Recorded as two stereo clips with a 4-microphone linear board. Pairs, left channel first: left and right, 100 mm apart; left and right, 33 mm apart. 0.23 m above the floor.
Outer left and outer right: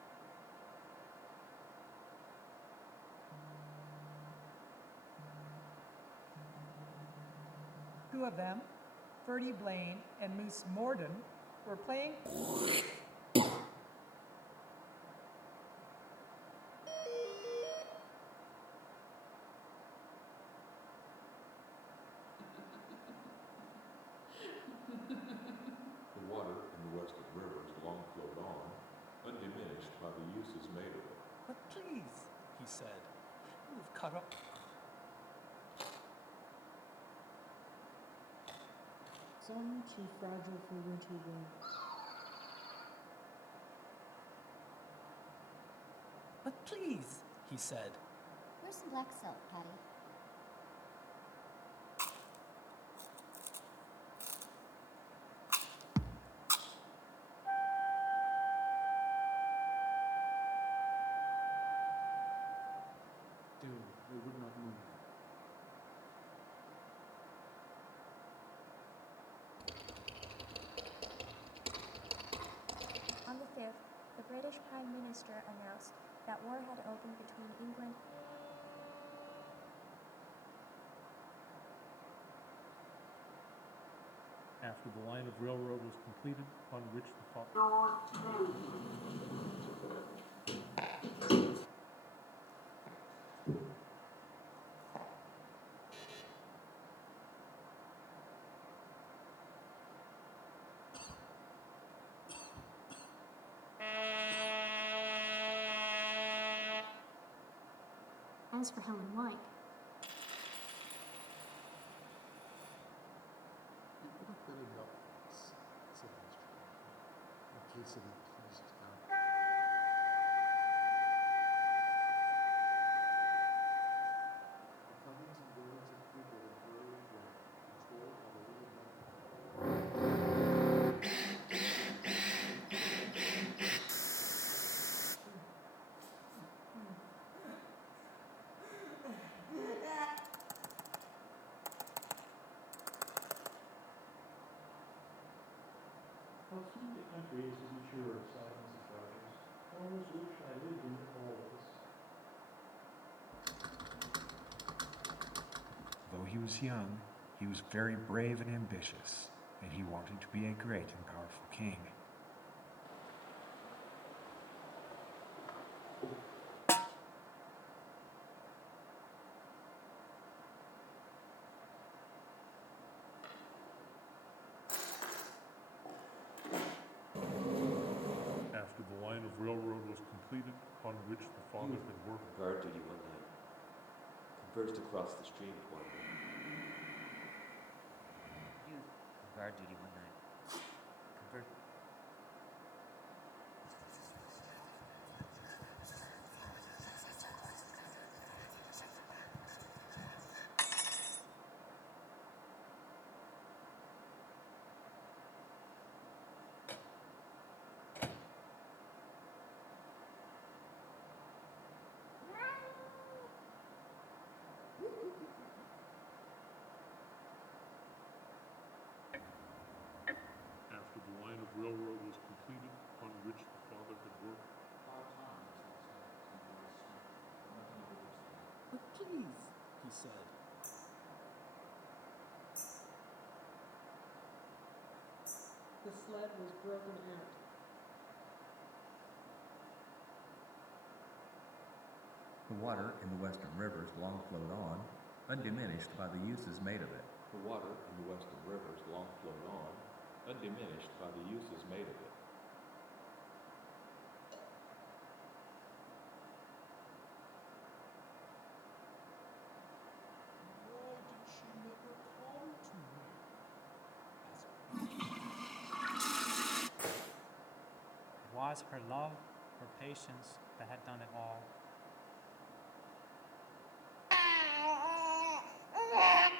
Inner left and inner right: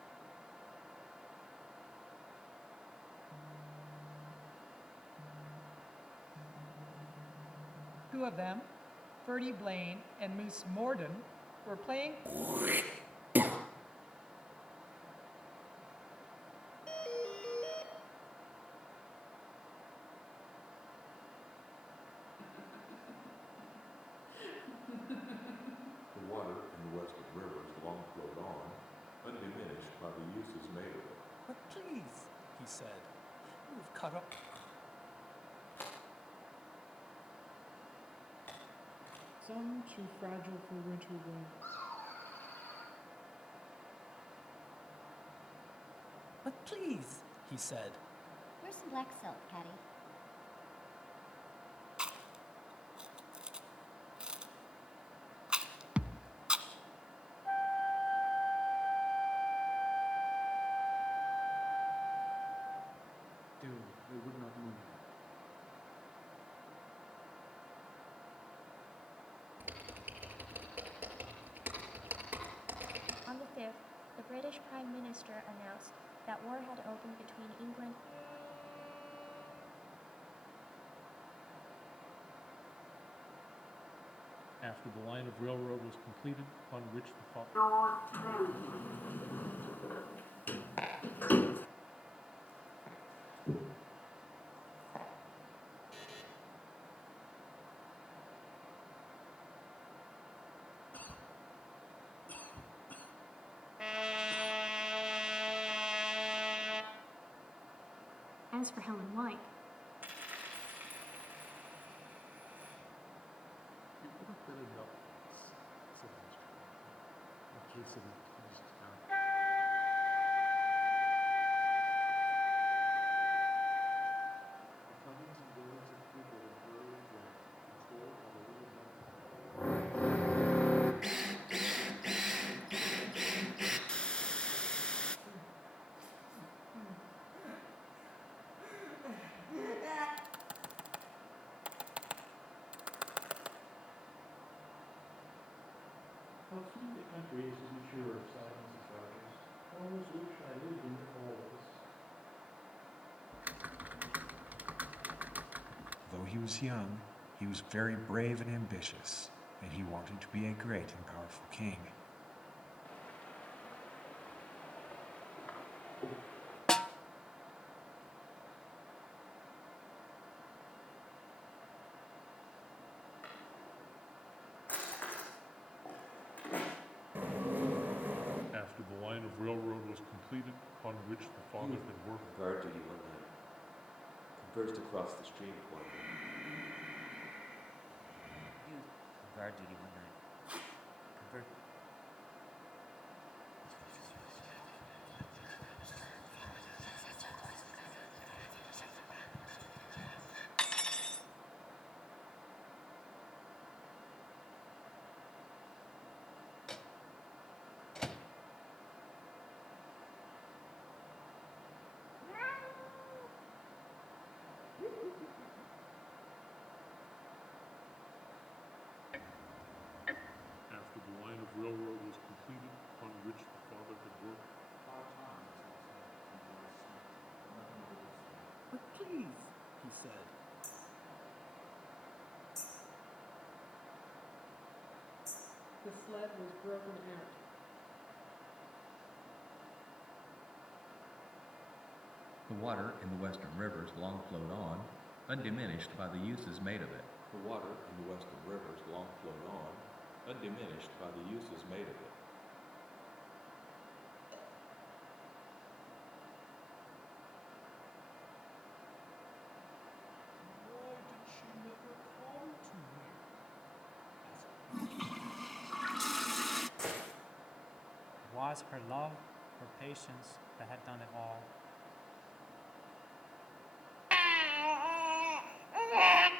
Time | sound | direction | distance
3.1 | a phone buzzing | 40° right (ahead or behind) | 4.5 m
8.1 | a woman speaking | 30° right (ahead or behind) | 1.2 m
12.2 | throat clearing | 70° right (ahead or behind) | 3 m
16.9 | a doorbell | 35° left (ahead or behind) | 7 m
22.4 | laughter | 70° left (ahead or behind) | 9.5 m
26.1 | a man speaking | 80° left | 8 m
31.5 | a man speaking | 5° left (ahead or behind) | 1.2 m
34.3 | a camera shutter | 70° left (ahead or behind) | 9 m
39.4 | a woman speaking | 40° right (ahead or behind) | 3.5 m
41.6 | laughter | 75° left (ahead or behind) | 7.5 m
46.5 | a man speaking | centre (ahead or behind) | 1.2 m
48.6 | a woman speaking | 40° left (ahead or behind) | 1.4 m
52.0 | chewing | 25° right (ahead or behind) | 1.6 m
56.0 | a thud | 35° right (ahead or behind) | 0.9 m
57.5 | a flute | 20° left (ahead or behind) | 1.2 m
63.6 | a man speaking | 50° left (ahead or behind) | 4 m
69.6 | typing on a keyboard | 65° right (ahead or behind) | 6 m
73.3 | a woman speaking | 30° right (ahead or behind) | 1.5 m
78.0 | a violin | 50° left (ahead or behind) | 7 m
84.6 | a man speaking | 25° left (ahead or behind) | 1.1 m
87.5 | a sliding door | 70° left (ahead or behind) | 0.6 m
90.8 | chopping | 80° left | 8.5 m
95.9 | a buzzer | 5° left (ahead or behind) | 6.5 m
100.9 | a cough | 60° left (ahead or behind) | 2 m
103.8 | a trumpet | 20° right (ahead or behind) | 3 m
108.5 | a woman speaking | 40° right (ahead or behind) | 2.5 m
110.0 | a dropped coin | 55° right (ahead or behind) | 8 m
114.0 | a man speaking | 50° left (ahead or behind) | 3 m
119.1 | a flute | 30° left (ahead or behind) | 1.3 m
124.9 | a man speaking | 45° left (ahead or behind) | 8 m
129.0 | a drill | 50° left (ahead or behind) | 4.5 m
131.0 | a drill | 10° right (ahead or behind) | 3 m
133.9 | a hiss | 30° left (ahead or behind) | 1.0 m
135.3 | crying | 25° right (ahead or behind) | 6 m
140.2 | typing on a keyboard | 30° right (ahead or behind) | 1.7 m
146.5 | a man speaking | centre (ahead or behind) | 9.5 m
153.3 | typing on a keyboard | 55° right (ahead or behind) | 0.9 m
156.1 | a man speaking | 15° right (ahead or behind) | 1.4 m
162.8 | footsteps | 55° left (ahead or behind) | 8.5 m
166.7 | a snare drum | 25° left (ahead or behind) | 0.6 m
173.2 | a drawer | 60° left (ahead or behind) | 8 m
177.2 | dishes clattering | 70° right (ahead or behind) | 8.5 m
178.5 | a man speaking | 25° right (ahead or behind) | 1.6 m
181.6 | a man speaking | centre (ahead or behind) | 7 m
185.8 | breathing | 20° right (ahead or behind) | 6 m
188.6 | a man speaking | centre (ahead or behind) | 1.7 m
190.4 | tape being pulled | 35° right (ahead or behind) | 5.5 m
193.7 | whispering | 35° left (ahead or behind) | 1.2 m
200.6 | cutlery clinking | 25° left (ahead or behind) | 0.8 m
206.7 | a microwave | 20° left (ahead or behind) | 1.1 m
212.2 | a cat meowing | 40° left (ahead or behind) | 3 m
214.8 | laughter | 55° left (ahead or behind) | 5.5 m
219.1 | ticking | 20° right (ahead or behind) | 1.0 m
220.7 | a man speaking | 5° right (ahead or behind) | 2.5 m
224.9 | a man speaking | 75° left (ahead or behind) | 9.5 m
228.7 | a man speaking | 50° right (ahead or behind) | 2.0 m
230.6 | hammering | 15° left (ahead or behind) | 7.5 m
235.8 | a woman speaking | 50° left (ahead or behind) | 5.5 m
242.5 | a man speaking | 30° right (ahead or behind) | 3 m
247.3 | a man speaking | 15° right (ahead or behind) | 5 m
254.3 | a cowbell | 50° right (ahead or behind) | 3.5 m
260.4 | a man speaking | 35° left (ahead or behind) | 4 m
264.7 | a toilet flushing | 5° left (ahead or behind) | 0.7 m
266.8 | a gunshot | 15° left (ahead or behind) | 7.5 m
268.2 | a man speaking | centre (ahead or behind) | 1.5 m
274.1 | a baby crying | 40° right (ahead or behind) | 1.3 m